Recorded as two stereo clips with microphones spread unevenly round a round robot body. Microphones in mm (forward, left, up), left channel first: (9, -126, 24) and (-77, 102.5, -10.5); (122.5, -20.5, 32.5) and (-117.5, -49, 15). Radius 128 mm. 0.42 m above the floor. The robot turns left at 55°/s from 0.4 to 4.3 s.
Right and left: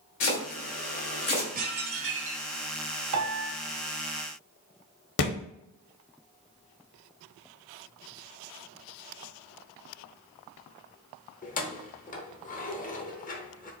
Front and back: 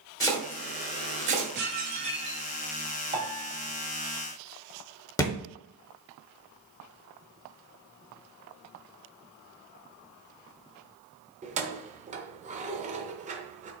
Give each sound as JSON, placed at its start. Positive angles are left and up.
{"t": 0.2, "sound": "chopping", "azimuth_deg": -70, "distance_m": 2.0}
{"t": 1.6, "sound": "dishes clattering", "azimuth_deg": 155, "distance_m": 1.3}
{"t": 3.1, "sound": "a piano", "azimuth_deg": 120, "distance_m": 1.3}
{"t": 5.2, "sound": "a thud", "azimuth_deg": -70, "distance_m": 1.0}
{"t": 11.4, "sound": "keys jangling", "azimuth_deg": -125, "distance_m": 0.8}